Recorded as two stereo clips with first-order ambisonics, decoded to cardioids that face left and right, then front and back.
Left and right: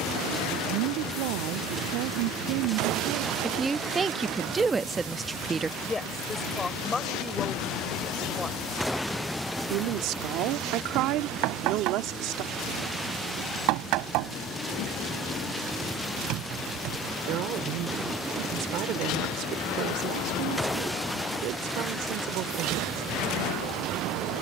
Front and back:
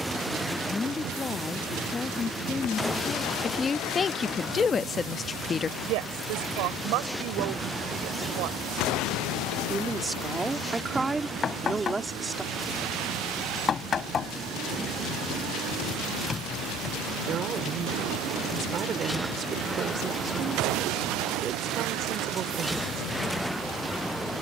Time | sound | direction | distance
0.5 | a woman speaking | 75° right | ?
3.4 | a woman speaking | 35° right | ?
5.9 | a woman speaking | 170° left | ?
9.7 | a woman speaking | 100° right | ?
11.4 | knocking | 65° right | ?
17.3 | a woman speaking | 125° right | ?